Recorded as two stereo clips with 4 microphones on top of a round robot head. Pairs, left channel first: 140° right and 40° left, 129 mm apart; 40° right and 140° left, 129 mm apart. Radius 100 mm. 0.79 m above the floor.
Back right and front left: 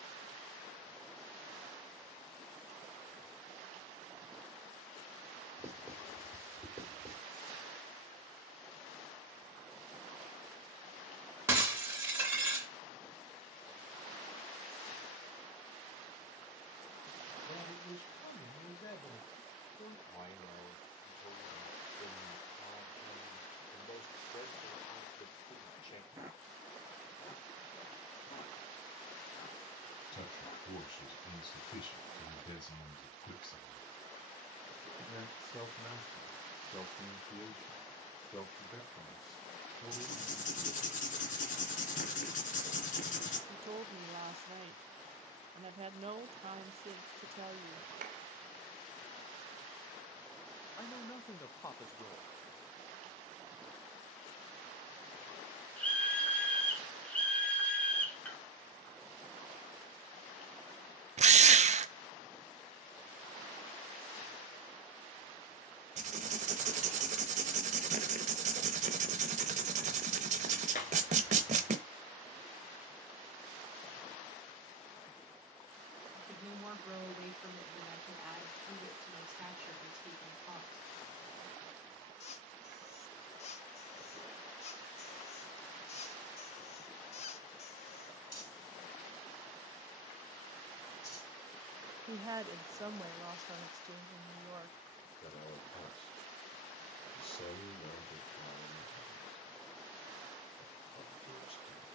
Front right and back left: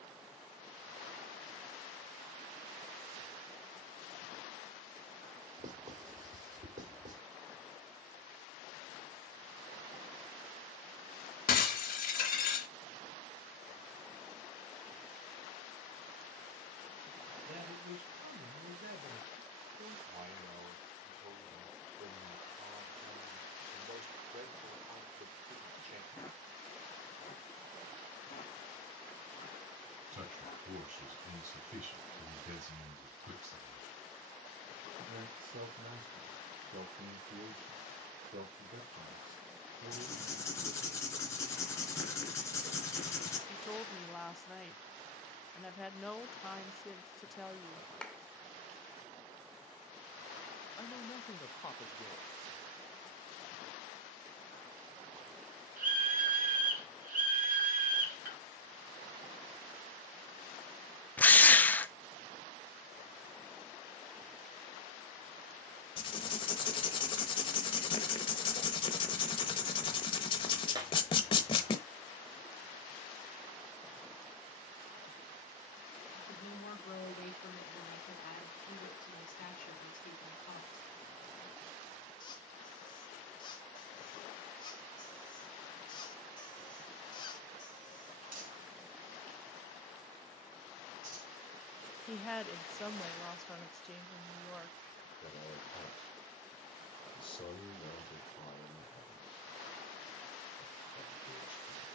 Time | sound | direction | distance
5.6 | writing | 110° left | 3 m
11.5 | breaking glass | 30° right | 2.5 m
17.5 | a man speaking | 160° left | 3 m
20.1 | a man speaking | 170° left | 3.5 m
26.1 | footsteps | 20° left | 0.7 m
30.1 | a man speaking | 160° left | 4 m
35.0 | a man speaking | 130° left | 2.5 m
39.9 | writing | 115° right | 2.5 m
43.5 | a woman speaking | 45° left | 0.6 m
48.0 | a clap | 45° left | 1.3 m
50.8 | a man speaking | 85° right | 0.7 m
55.8 | a scream | 140° left | 3.5 m
61.2 | a drill | 35° left | 0.7 m
66.0 | writing | 10° left | 1.0 m
70.8 | breaking glass | 165° right | 0.9 m
76.2 | a woman speaking | 40° right | 2 m
82.2 | a squeak | 100° right | 0.5 m
88.3 | crumpling | 155° left | 3.5 m
92.1 | a woman speaking | 45° left | 0.6 m
95.2 | a man speaking | 95° right | 2.5 m